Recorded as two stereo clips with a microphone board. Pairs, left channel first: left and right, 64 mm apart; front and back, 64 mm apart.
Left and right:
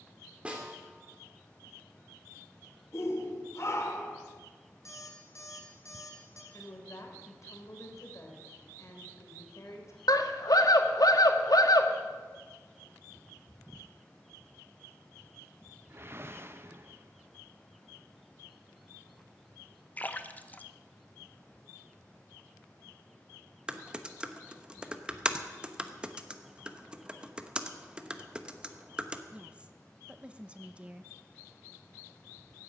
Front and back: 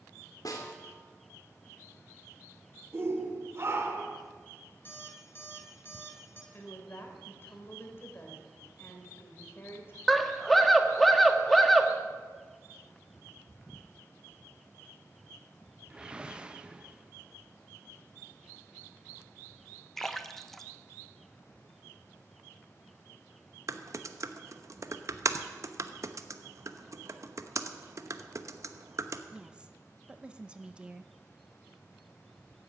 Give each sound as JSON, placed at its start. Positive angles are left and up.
{"t": 0.5, "sound": "a snare drum", "azimuth_deg": -20, "distance_m": 2.5}
{"t": 2.9, "sound": "a shout", "azimuth_deg": 130, "distance_m": 2.5}
{"t": 4.8, "sound": "an alarm clock", "azimuth_deg": 55, "distance_m": 3.0}
{"t": 6.5, "sound": "a woman speaking", "azimuth_deg": 50, "distance_m": 3.5}
{"t": 10.1, "sound": "a scream", "azimuth_deg": 85, "distance_m": 1.4}
{"t": 15.9, "sound": "a whoosh", "azimuth_deg": -115, "distance_m": 0.8}
{"t": 20.0, "sound": "a splash", "azimuth_deg": 80, "distance_m": 0.7}
{"t": 23.7, "sound": "typing on a keyboard", "azimuth_deg": -165, "distance_m": 0.9}
{"t": 29.3, "sound": "a woman speaking", "azimuth_deg": -135, "distance_m": 0.8}